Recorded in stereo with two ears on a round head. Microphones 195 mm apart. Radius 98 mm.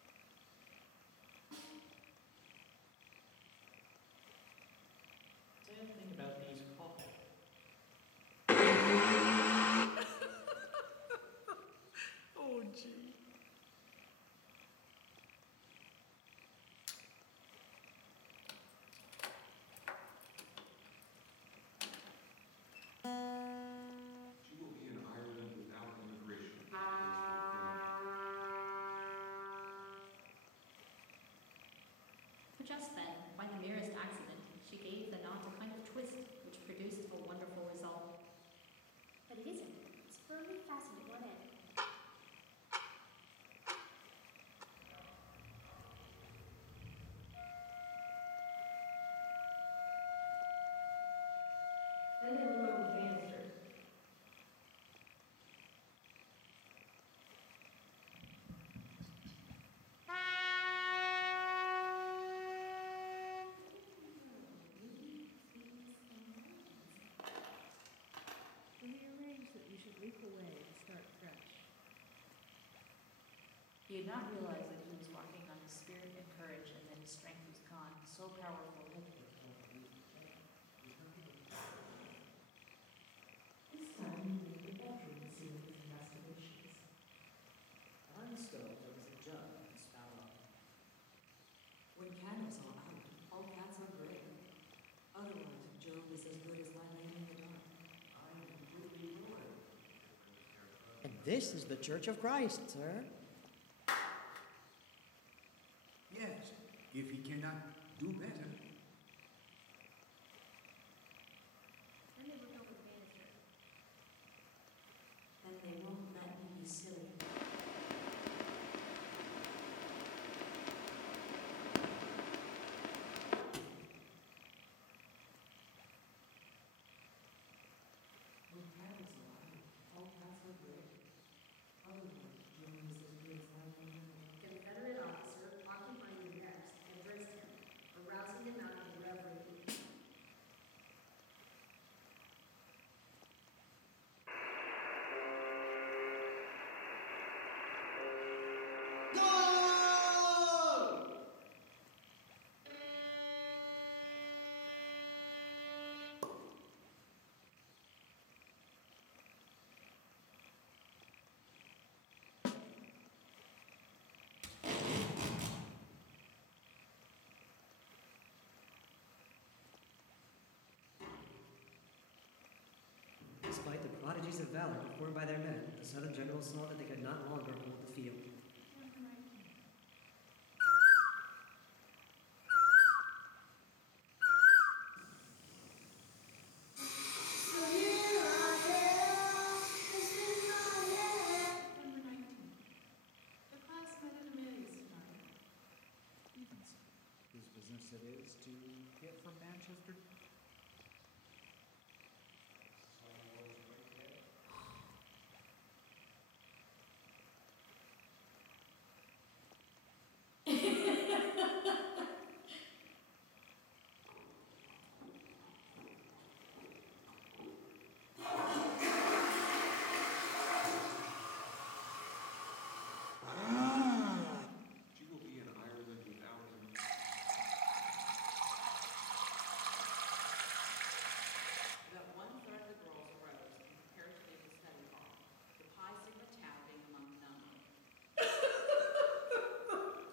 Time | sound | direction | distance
1.5 | a snare drum | 80° right | 3 m
5.6 | a man speaking | centre (ahead or behind) | 3 m
7.0 | a clunk | 55° right (ahead or behind) | 2.5 m
8.5 | a blender | 10° left (ahead or behind) | 0.6 m
10.0 | a giggle | 70° left (ahead or behind) | 0.7 m
16.9 | a squeak | 75° left (ahead or behind) | 0.9 m
23.0 | a guitar | 10° left (ahead or behind) | 0.6 m
24.4 | a man speaking | 45° left (ahead or behind) | 6.5 m
26.7 | a trumpet | 60° right (ahead or behind) | 2.5 m
32.6 | a woman speaking | 60° right (ahead or behind) | 1.6 m
39.3 | a woman speaking | 30° right (ahead or behind) | 1.7 m
41.8 | ticking | 15° right (ahead or behind) | 0.5 m
44.7 | a dog barking | 35° left (ahead or behind) | 5 m
47.3 | a flute | 65° left (ahead or behind) | 0.8 m
52.2 | a woman speaking | 70° left (ahead or behind) | 4.5 m
58.1 | tapping | 70° right (ahead or behind) | 0.7 m
60.1 | a trumpet | centre (ahead or behind) | 0.6 m
63.5 | a woman speaking | 75° right (ahead or behind) | 2.5 m
67.2 | a dropped coin | 80° right | 1.2 m
68.8 | a woman speaking | 40° right (ahead or behind) | 0.6 m
73.9 | a woman speaking | centre (ahead or behind) | 2 m
79.1 | a man speaking | 65° left (ahead or behind) | 5 m
81.5 | a drawer | 30° left (ahead or behind) | 5 m
83.7 | a woman speaking | 20° left (ahead or behind) | 4.5 m
88.1 | a man speaking | 15° left (ahead or behind) | 2.5 m
92.0 | a woman speaking | 80° left | 3 m
98.1 | a man speaking | 70° right (ahead or behind) | 3.5 m
101.0 | a man speaking | 40° left (ahead or behind) | 0.6 m
103.9 | a clap | 50° left (ahead or behind) | 1.4 m
106.1 | a man speaking | 55° right (ahead or behind) | 1.2 m
112.2 | a woman speaking | 55° right (ahead or behind) | 1.4 m
115.4 | a woman speaking | 60° left (ahead or behind) | 3 m
117.2 | a pop | 35° left (ahead or behind) | 0.8 m
123.5 | a thud | 5° right (ahead or behind) | 0.9 m
128.5 | a woman speaking | 45° left (ahead or behind) | 5 m
134.4 | a woman speaking | 55° right (ahead or behind) | 2.5 m
139.7 | a snare drum | 35° left (ahead or behind) | 1.0 m
144.3 | a buzzer | 5° left (ahead or behind) | 3 m
149.1 | a shout | 40° right (ahead or behind) | 3 m
152.7 | a violin | 45° right (ahead or behind) | 1.0 m
156.2 | a pop | 60° right (ahead or behind) | 0.9 m
162.4 | a snare drum | 60° left (ahead or behind) | 0.5 m
164.4 | tape being pulled | 35° right (ahead or behind) | 1.6 m
171.0 | tapping | 40° left (ahead or behind) | 2.5 m
173.5 | a man speaking | 40° left (ahead or behind) | 1.2 m
178.6 | a woman speaking | 35° left (ahead or behind) | 4.5 m
180.6 | a bird | 50° left (ahead or behind) | 0.5 m
185.0 | singing | 45° left (ahead or behind) | 5 m
191.6 | a woman speaking | 80° left | 2.5 m
196.3 | a man speaking | 10° left (ahead or behind) | 0.9 m
200.1 | tapping | 75° right (ahead or behind) | 2.5 m
202.7 | a man speaking | 30° left (ahead or behind) | 5.5 m
204.5 | breathing | 55° left (ahead or behind) | 0.6 m
210.5 | a giggle | 25° left (ahead or behind) | 4.5 m
214.1 | breathing | 75° right (ahead or behind) | 3.5 m
218.2 | a toilet flushing | 5° right (ahead or behind) | 4 m
223.2 | a blender | 15° right (ahead or behind) | 0.6 m
224.9 | a man speaking | 40° left (ahead or behind) | 1.6 m
226.8 | a running tap | 45° right (ahead or behind) | 0.5 m
231.9 | a woman speaking | 45° left (ahead or behind) | 2.5 m
238.2 | a giggle | 30° right (ahead or behind) | 1.4 m